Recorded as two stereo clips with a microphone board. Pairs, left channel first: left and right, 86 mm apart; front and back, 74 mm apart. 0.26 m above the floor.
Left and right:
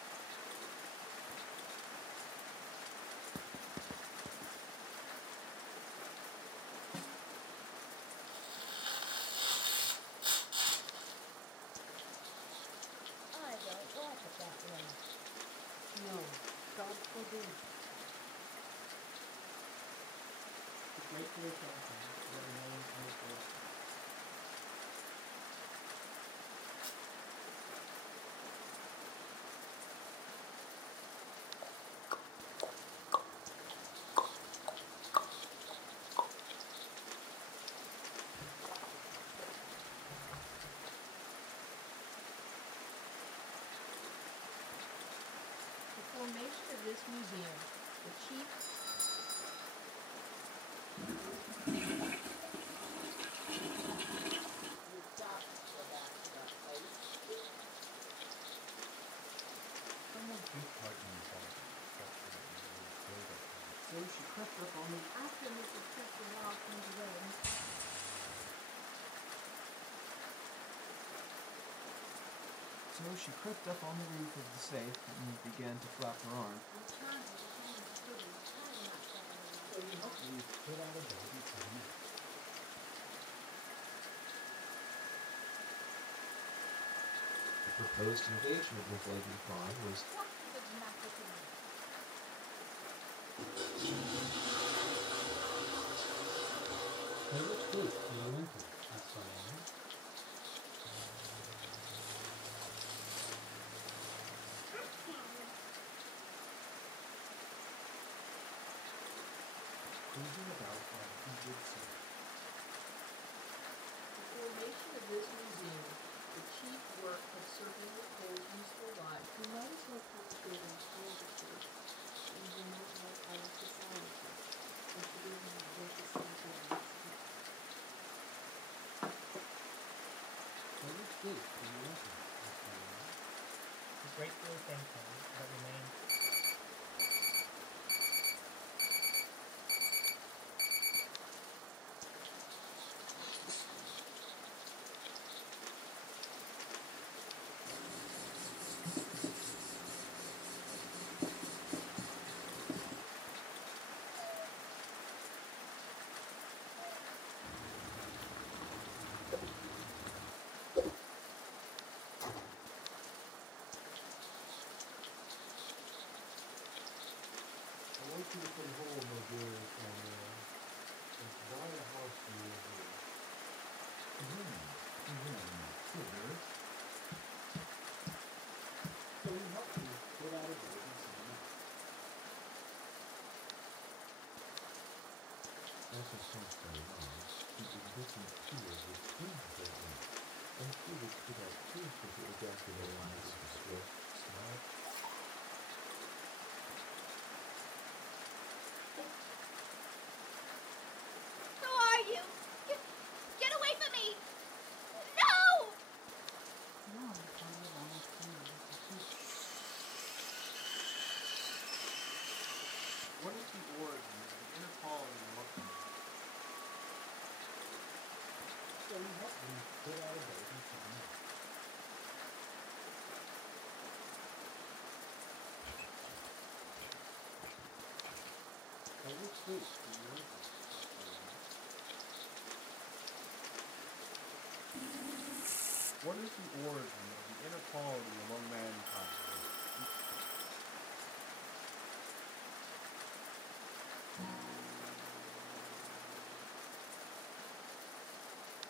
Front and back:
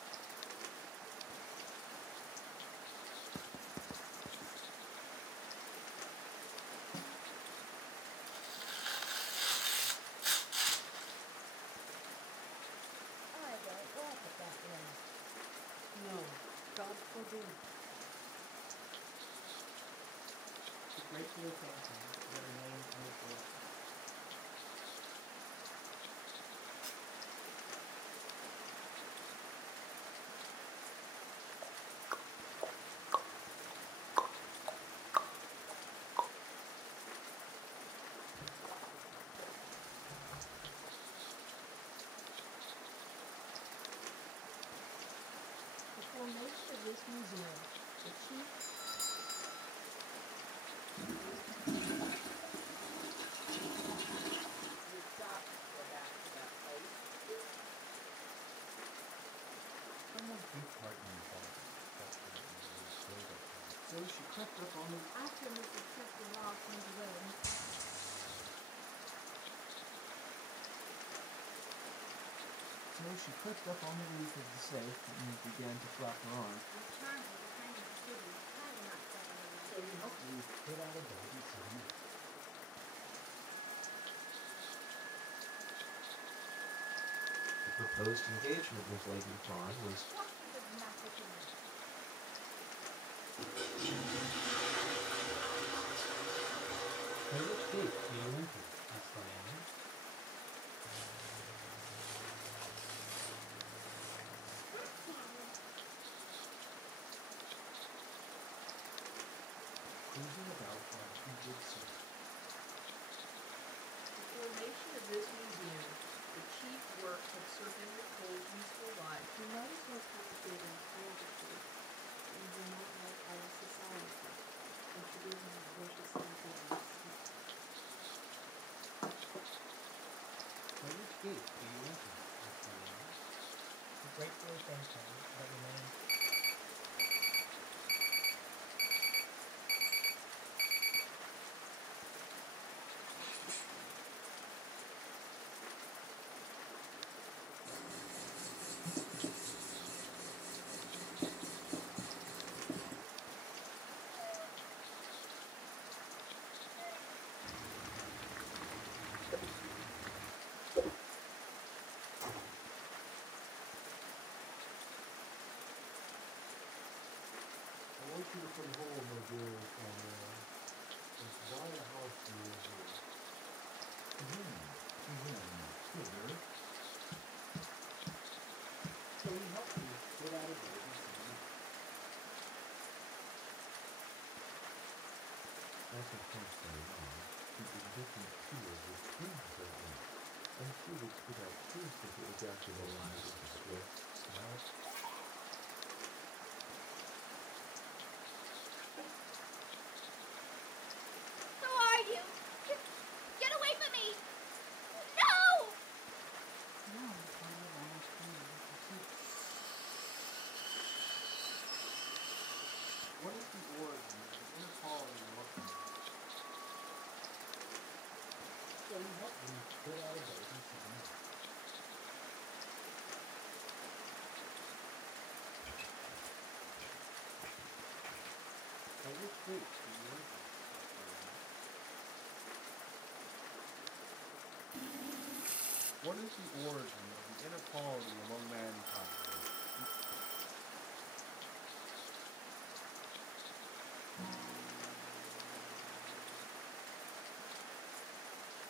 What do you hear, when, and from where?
3.4 s writing: 50° right, 0.6 m
6.9 s a snare drum: 5° right, 0.6 m
8.3 s tearing paper: 90° right, 3.5 m
13.3 s a woman speaking: 170° left, 1.2 m
15.9 s a woman speaking: 100° left, 1.3 m
21.0 s a man speaking: 65° right, 2.5 m
26.8 s a camera shutter: 80° right, 7.5 m
31.6 s ticking: 105° left, 0.7 m
38.4 s footsteps: 15° left, 4 m; by 40.9 s 25° left, 3 m
46.0 s a woman speaking: 5° right, 1.7 m
48.6 s a doorbell: 95° right, 2.5 m
51.0 s a toilet flushing: 25° right, 3 m
54.9 s a woman speaking: 65° right, 7 m
57.3 s a cowbell: 90° right, 5 m
60.1 s a man speaking: 145° left, 1.2 m
63.8 s a man speaking: 40° right, 3.5 m
65.1 s a woman speaking: 45° right, 3.5 m
67.4 s frying: 30° left, 2 m
72.9 s a man speaking: 5° right, 1.6 m
76.7 s a woman speaking: 80° right, 4 m
79.7 s a man speaking: 75° right, 7 m
83.5 s a flute: 95° right, 8 m
87.7 s a man speaking: 70° right, 7.5 m
90.1 s a woman speaking: 165° right, 1.3 m
93.4 s a toilet flushing: 75° right, 4.5 m
97.3 s a man speaking: 75° right, 8 m
100.8 s footsteps: 85° right, 3.5 m; by 104.6 s 50° right, 2.5 m
104.7 s a child speaking: 5° left, 2.5 m
110.1 s a man speaking: 35° right, 3.5 m
114.2 s a woman speaking: 95° left, 2.5 m
119.4 s a woman speaking: 70° right, 6 m
126.2 s dishes clattering: 15° right, 1.5 m
130.8 s a man speaking: 105° right, 2.5 m
134.0 s a man speaking: 175° left, 1.0 m
136.1 s an alarm: 70° right, 3 m
143.0 s a sneeze: 55° left, 2 m
147.7 s scissors: 60° right, 3.5 m
154.1 s a cat meowing: 80° right, 6.5 m
157.4 s boiling: 85° left, 1.0 m
159.3 s a whoosh: 70° right, 7 m
162.2 s a gunshot: 135° left, 0.7 m
168.0 s a man speaking: 65° right, 7.5 m
174.2 s a man speaking: 30° right, 4 m
177.1 s tapping: 25° left, 2.5 m
179.2 s a man speaking: 60° right, 5.5 m
185.9 s a man speaking: 95° right, 6.5 m
192.7 s a man speaking: 75° right, 5 m
194.7 s a splash: 60° right, 7.5 m
201.6 s a shout: 35° left, 0.9 m
206.9 s a woman speaking: 30° left, 2.5 m
209.1 s cutlery clinking: 5° left, 2.5 m
213.2 s a man speaking: 10° right, 3 m
215.6 s a guitar: 115° right, 1.9 m
218.9 s a man speaking: 90° right, 6.5 m
225.6 s a pop: 85° right, 6.5 m
229.0 s a man speaking: 70° right, 8.5 m
234.7 s a running tap: 125° right, 0.6 m
236.0 s a man speaking: 65° left, 1.1 m
238.9 s a phone ringing: 25° right, 3 m
244.2 s a guitar: 50° right, 4.5 m